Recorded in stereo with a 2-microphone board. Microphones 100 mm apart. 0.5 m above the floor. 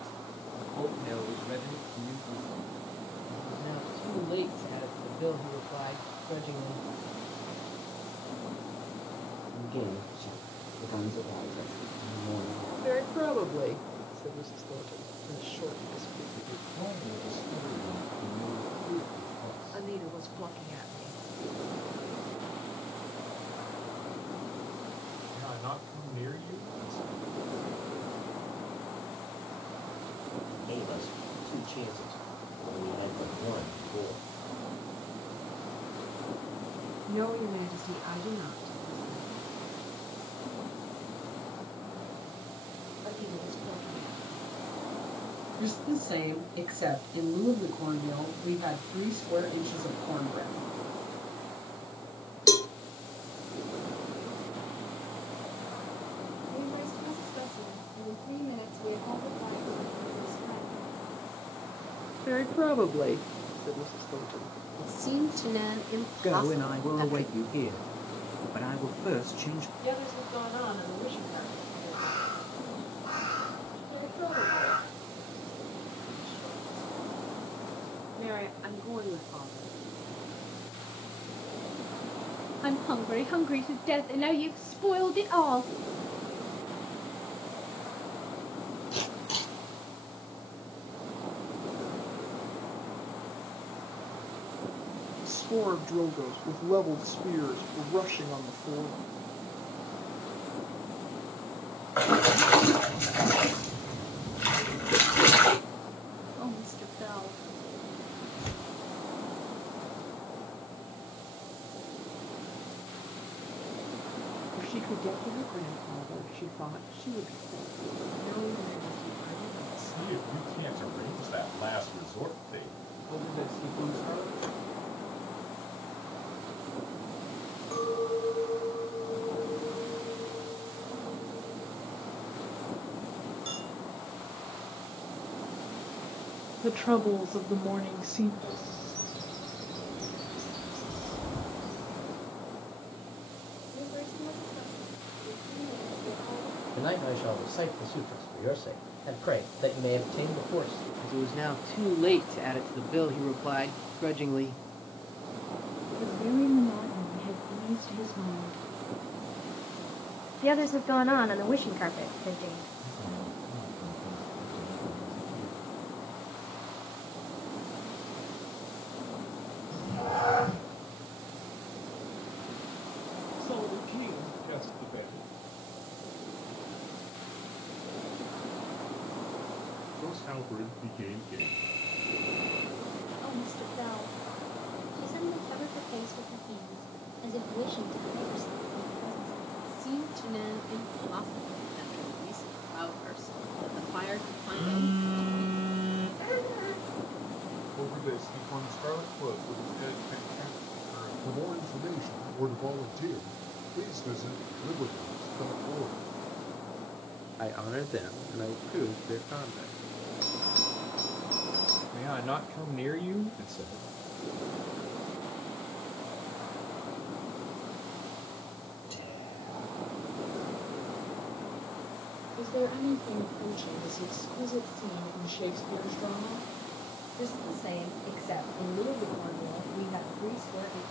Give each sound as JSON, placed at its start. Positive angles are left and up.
{"t": 0.6, "sound": "a man speaking", "side_deg": 10, "distance_m": 2.5}
{"t": 3.3, "sound": "a man speaking", "side_deg": 50, "distance_m": 2.0}
{"t": 9.5, "sound": "a man speaking", "side_deg": 70, "distance_m": 4.0}
{"t": 12.8, "sound": "a woman speaking", "side_deg": -5, "distance_m": 1.7}
{"t": 16.3, "sound": "a man speaking", "side_deg": 70, "distance_m": 6.0}
{"t": 19.7, "sound": "a woman speaking", "side_deg": -15, "distance_m": 1.5}
{"t": 25.3, "sound": "a man speaking", "side_deg": -40, "distance_m": 3.0}
{"t": 30.5, "sound": "a man speaking", "side_deg": 70, "distance_m": 5.5}
{"t": 37.1, "sound": "a woman speaking", "side_deg": -60, "distance_m": 3.5}
{"t": 43.0, "sound": "a woman speaking", "side_deg": -70, "distance_m": 2.5}
{"t": 45.6, "sound": "a woman speaking", "side_deg": -55, "distance_m": 2.5}
{"t": 52.5, "sound": "a cowbell", "side_deg": 35, "distance_m": 0.6}
{"t": 56.5, "sound": "a woman speaking", "side_deg": 65, "distance_m": 5.0}
{"t": 62.3, "sound": "a woman speaking", "side_deg": 15, "distance_m": 0.7}
{"t": 64.8, "sound": "a woman speaking", "side_deg": -30, "distance_m": 0.9}
{"t": 66.2, "sound": "a man speaking", "side_deg": 30, "distance_m": 0.7}
{"t": 69.8, "sound": "a woman speaking", "side_deg": 75, "distance_m": 2.5}
{"t": 71.9, "sound": "a bird", "side_deg": 65, "distance_m": 3.5}
{"t": 73.9, "sound": "a woman speaking", "side_deg": 60, "distance_m": 5.0}
{"t": 78.2, "sound": "a woman speaking", "side_deg": -30, "distance_m": 0.9}
{"t": 82.6, "sound": "a woman speaking", "side_deg": 10, "distance_m": 0.8}
{"t": 88.9, "sound": "a camera shutter", "side_deg": 80, "distance_m": 4.5}
{"t": 95.2, "sound": "a woman speaking", "side_deg": -25, "distance_m": 0.9}
{"t": 102.0, "sound": "a splash", "side_deg": 25, "distance_m": 2.5}
{"t": 106.4, "sound": "a woman speaking", "side_deg": -25, "distance_m": 1.1}
{"t": 108.3, "sound": "tearing paper", "side_deg": 75, "distance_m": 2.5}
{"t": 114.6, "sound": "a woman speaking", "side_deg": 5, "distance_m": 1.0}
{"t": 118.2, "sound": "a woman speaking", "side_deg": 55, "distance_m": 3.0}
{"t": 119.8, "sound": "a man speaking", "side_deg": 35, "distance_m": 3.0}
{"t": 123.1, "sound": "a man speaking", "side_deg": 70, "distance_m": 4.5}
{"t": 124.4, "sound": "chopping", "side_deg": 65, "distance_m": 6.0}
{"t": 127.7, "sound": "a clink", "side_deg": 75, "distance_m": 1.5}
{"t": 133.4, "sound": "a clink", "side_deg": -70, "distance_m": 1.4}
{"t": 136.6, "sound": "a woman speaking", "side_deg": -10, "distance_m": 0.9}
{"t": 138.4, "sound": "a bird", "side_deg": 45, "distance_m": 2.5}
{"t": 143.7, "sound": "a woman speaking", "side_deg": 55, "distance_m": 1.8}
{"t": 146.8, "sound": "a man speaking", "side_deg": 50, "distance_m": 2.0}
{"t": 151.0, "sound": "a man speaking", "side_deg": 15, "distance_m": 0.9}
{"t": 156.0, "sound": "a woman speaking", "side_deg": 15, "distance_m": 1.1}
{"t": 160.4, "sound": "a woman speaking", "side_deg": 25, "distance_m": 0.7}
{"t": 162.8, "sound": "a man speaking", "side_deg": 80, "distance_m": 5.5}
{"t": 169.7, "sound": "a cat meowing", "side_deg": 60, "distance_m": 1.8}
{"t": 173.4, "sound": "a man speaking", "side_deg": 65, "distance_m": 5.0}
{"t": 180.0, "sound": "a man speaking", "side_deg": -10, "distance_m": 1.5}
{"t": 181.4, "sound": "a phone ringing", "side_deg": 65, "distance_m": 6.0}
{"t": 183.2, "sound": "a woman speaking", "side_deg": 50, "distance_m": 1.8}
{"t": 189.6, "sound": "a woman speaking", "side_deg": 0, "distance_m": 1.2}
{"t": 194.5, "sound": "a phone buzzing", "side_deg": -80, "distance_m": 2.0}
{"t": 196.2, "sound": "laughter", "side_deg": 45, "distance_m": 3.5}
{"t": 197.8, "sound": "a man speaking", "side_deg": 35, "distance_m": 2.5}
{"t": 201.2, "sound": "a man speaking", "side_deg": -35, "distance_m": 1.4}
{"t": 207.4, "sound": "a man speaking", "side_deg": -10, "distance_m": 0.8}
{"t": 210.2, "sound": "a bell", "side_deg": -20, "distance_m": 2.5}
{"t": 211.9, "sound": "a man speaking", "side_deg": -5, "distance_m": 0.9}
{"t": 218.9, "sound": "whispering", "side_deg": 75, "distance_m": 4.5}
{"t": 222.4, "sound": "a woman speaking", "side_deg": 50, "distance_m": 2.0}
{"t": 227.2, "sound": "a woman speaking", "side_deg": 70, "distance_m": 1.7}